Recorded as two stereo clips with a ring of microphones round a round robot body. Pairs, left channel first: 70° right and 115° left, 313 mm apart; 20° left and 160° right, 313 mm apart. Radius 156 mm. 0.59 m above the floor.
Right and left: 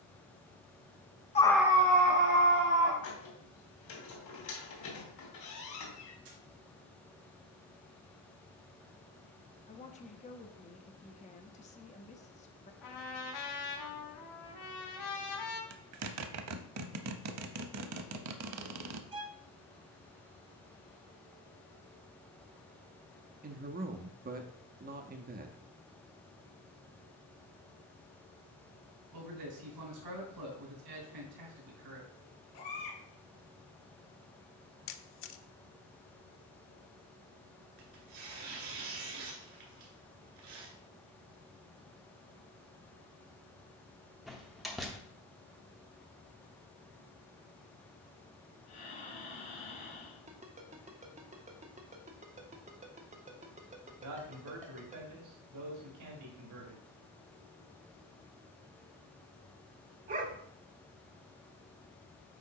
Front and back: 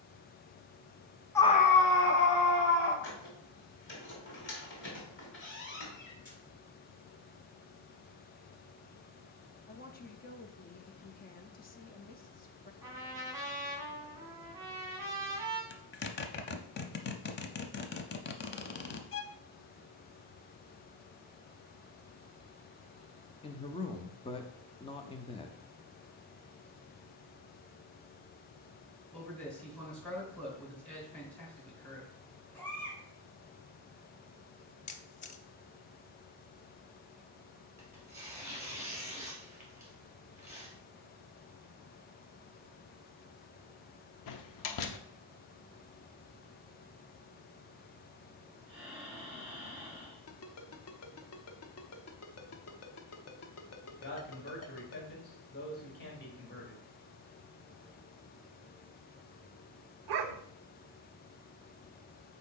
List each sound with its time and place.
1.4 s a scream: 45° right, 0.6 m; by 2.9 s 70° left, 1.6 m
3.0 s a squeak: 30° right, 2.5 m
6.2 s a camera shutter: 90° left, 3 m
9.7 s a woman speaking: 15° right, 0.7 m
12.8 s a trumpet: 75° right, 2.5 m
15.7 s a zipper: 75° left, 0.7 m
19.1 s a violin: 45° left, 0.5 m
23.4 s a man speaking: 80° left, 0.6 m
29.1 s a man speaking: 110° left, 3 m
32.5 s a baby crying: 60° right, 2.5 m
34.9 s a camera shutter: 35° right, 0.5 m
37.8 s tearing paper: 120° left, 2 m
44.3 s a door slam: 25° left, 0.8 m
48.7 s breathing: 70° right, 3 m
50.3 s a ringtone: 50° left, 0.9 m
54.0 s a man speaking: 80° left, 2.5 m
60.1 s a dog barking: straight behind, 0.6 m